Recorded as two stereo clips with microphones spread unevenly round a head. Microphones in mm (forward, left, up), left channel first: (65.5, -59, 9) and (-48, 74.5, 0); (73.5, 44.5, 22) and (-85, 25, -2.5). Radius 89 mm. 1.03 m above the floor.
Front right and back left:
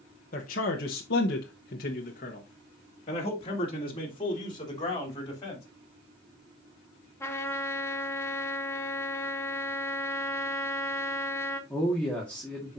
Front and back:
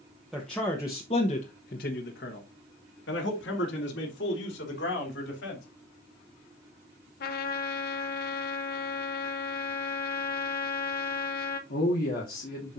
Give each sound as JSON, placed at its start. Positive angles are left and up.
{"t": 0.3, "sound": "a man speaking", "azimuth_deg": -90, "distance_m": 1.1}
{"t": 7.2, "sound": "a trumpet", "azimuth_deg": 25, "distance_m": 1.1}
{"t": 11.7, "sound": "a man speaking", "azimuth_deg": 30, "distance_m": 1.7}